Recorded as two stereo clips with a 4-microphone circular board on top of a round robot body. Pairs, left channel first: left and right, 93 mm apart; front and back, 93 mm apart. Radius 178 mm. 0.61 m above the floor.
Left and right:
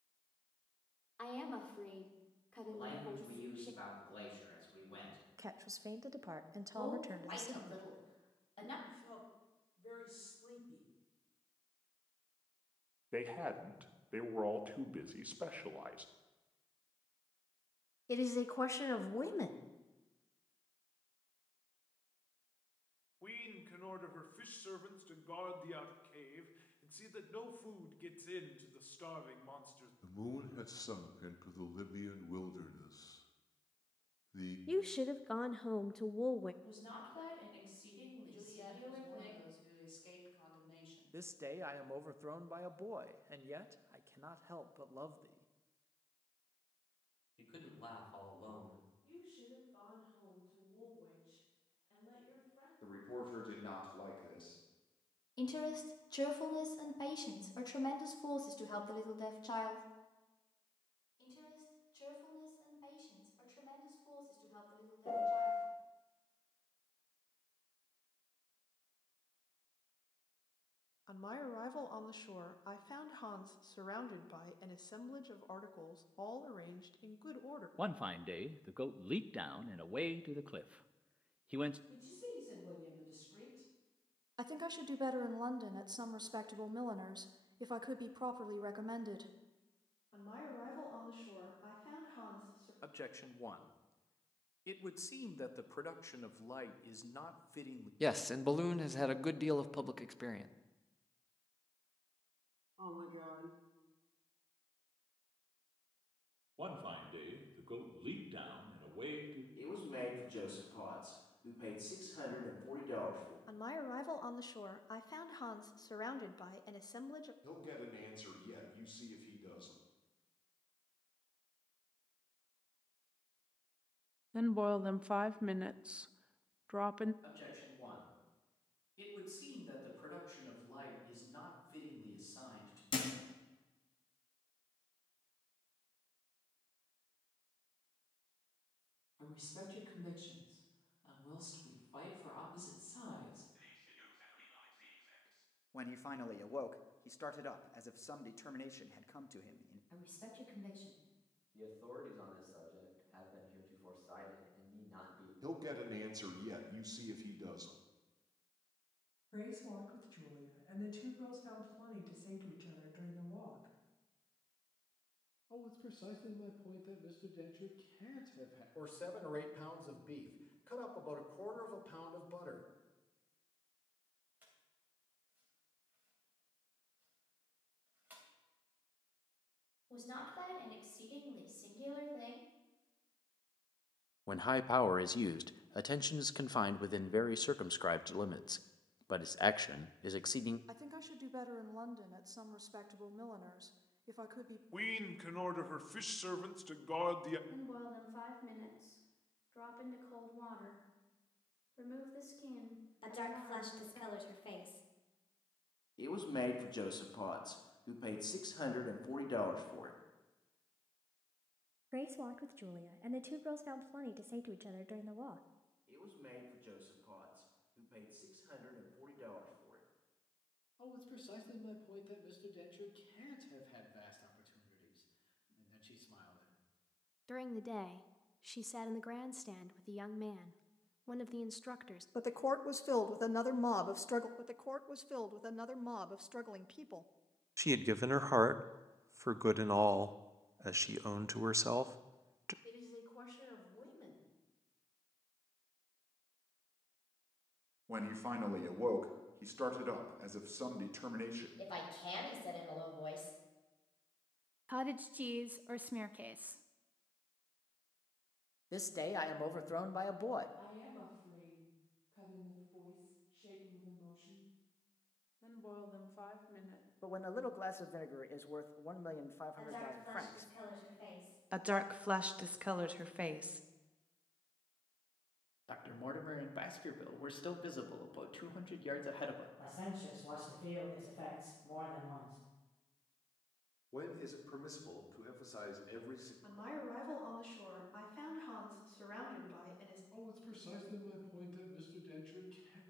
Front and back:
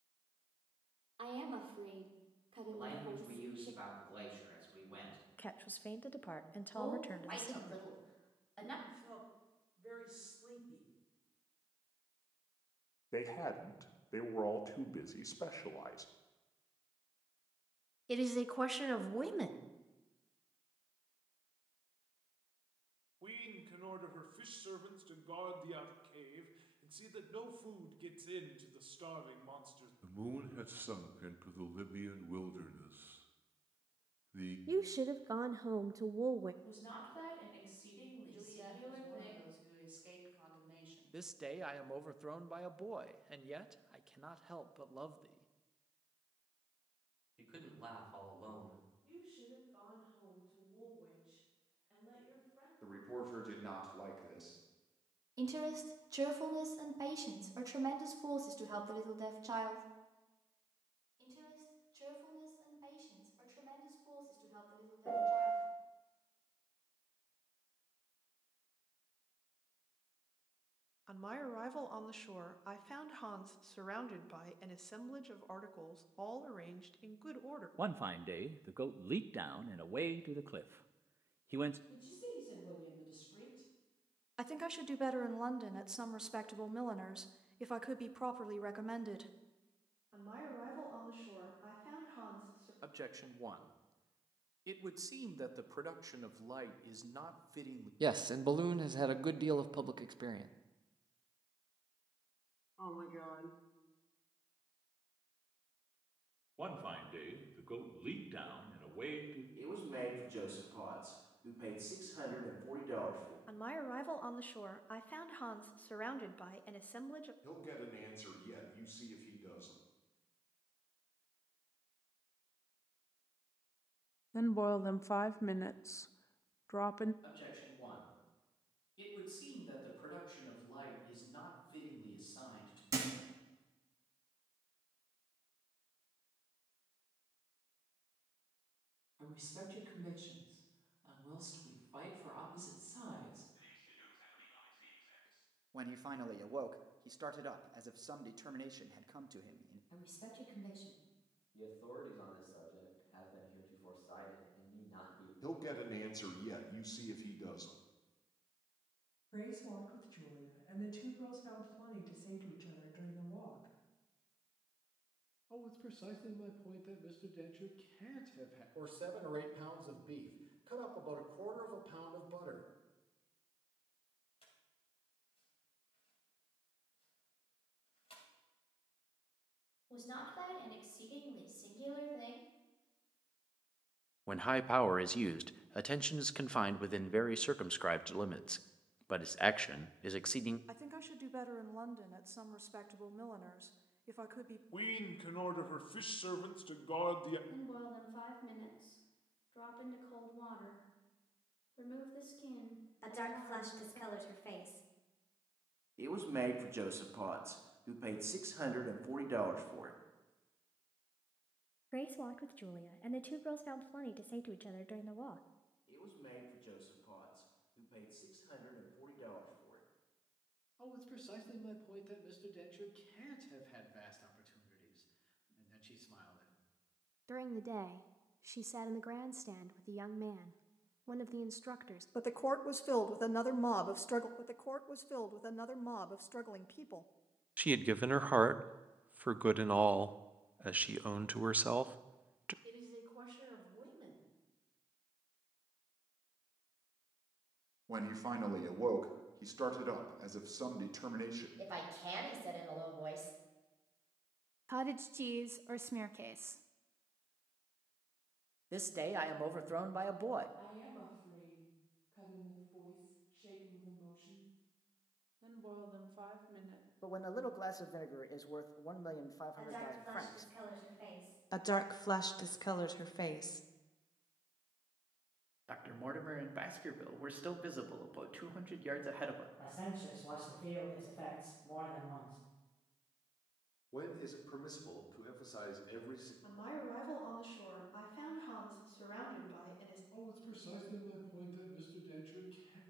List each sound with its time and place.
1.2 s a woman speaking: 165° left, 2 m
2.7 s a man speaking: 110° left, 7 m
5.4 s a woman speaking: 60° right, 0.9 m
6.8 s a woman speaking: 85° left, 4.5 m
8.9 s a woman speaking: 100° left, 4 m
13.1 s a man speaking: 25° right, 1.3 m
18.1 s a woman speaking: 95° left, 1.1 m
23.2 s a man speaking: 160° left, 1.5 m
30.0 s a man speaking: 120° left, 1.1 m
34.7 s a woman speaking: 170° left, 0.6 m
36.6 s a woman speaking: 65° left, 7 m
38.3 s a woman speaking: 105° left, 5 m
41.1 s a man speaking: 100° right, 0.8 m
47.4 s a man speaking: 100° left, 4 m
49.0 s a woman speaking: 100° left, 5 m
52.8 s a man speaking: 95° left, 2 m
55.4 s a woman speaking: 130° left, 1.4 m
61.2 s a woman speaking: 130° left, 6 m
65.0 s a piano: 75° left, 4.5 m
71.1 s a woman speaking: 85° left, 1.1 m
77.8 s a man speaking: 155° right, 0.5 m
81.9 s a woman speaking: 30° left, 4.5 m
84.4 s a woman speaking: 100° right, 1.1 m
90.1 s a woman speaking: 115° left, 2.5 m
92.8 s a man speaking: 140° left, 1.0 m
98.0 s a man speaking: straight behind, 0.7 m
102.8 s a woman speaking: 80° right, 1.6 m
106.6 s a man speaking: 100° right, 2 m
109.5 s a man speaking: 120° left, 7 m
113.5 s a woman speaking: 70° left, 1.1 m
117.4 s a man speaking: 65° left, 2.5 m
124.3 s a woman speaking: 20° right, 0.6 m
127.2 s a man speaking: 35° left, 6 m
132.9 s a thud: 125° left, 1.8 m
139.2 s a woman speaking: 120° left, 7 m
143.6 s whispering: 10° left, 1.6 m
145.7 s a man speaking: 145° left, 1.0 m
149.9 s a woman speaking: 15° left, 5 m
151.5 s a man speaking: 5° left, 4.5 m
155.4 s a man speaking: 45° right, 1.9 m
159.3 s a woman speaking: 45° left, 4.5 m
165.5 s a man speaking: 80° left, 1.4 m
168.8 s a man speaking: 160° left, 2.5 m
174.4 s a squeak: 20° right, 2.5 m
179.9 s a woman speaking: 45° left, 4.5 m
184.3 s a man speaking: 80° left, 0.6 m
190.7 s a woman speaking: 125° right, 1.1 m
194.7 s a man speaking: straight ahead, 1.1 m
197.5 s a woman speaking: 30° left, 3 m
203.0 s a woman speaking: 65° left, 2 m
206.0 s a man speaking: 120° left, 1.4 m
211.9 s a woman speaking: 55° right, 0.8 m
215.9 s a man speaking: 20° right, 4 m
220.8 s a man speaking: 80° left, 2.5 m
227.3 s a woman speaking: straight behind, 0.6 m
232.2 s a woman speaking: 50° left, 0.9 m
234.4 s a woman speaking: 20° right, 0.7 m
237.6 s a man speaking: 120° right, 0.6 m
242.6 s a woman speaking: 140° left, 2.5 m
247.9 s a man speaking: 145° right, 1.6 m
251.6 s a woman speaking: 120° left, 3.5 m
254.7 s a woman speaking: 145° right, 0.6 m
258.7 s a man speaking: 130° left, 1.1 m
260.6 s a woman speaking: 65° left, 4 m
265.4 s a woman speaking: 150° left, 2.0 m
267.0 s a man speaking: 35° left, 1.0 m
269.6 s a woman speaking: 105° left, 6 m
271.5 s a woman speaking: 20° right, 1.0 m
275.7 s a man speaking: 110° left, 1.5 m
279.6 s a man speaking: 70° left, 4 m
283.9 s a man speaking: 40° left, 2.5 m
286.4 s a woman speaking: 15° left, 6.5 m
290.1 s a man speaking: 5° left, 5 m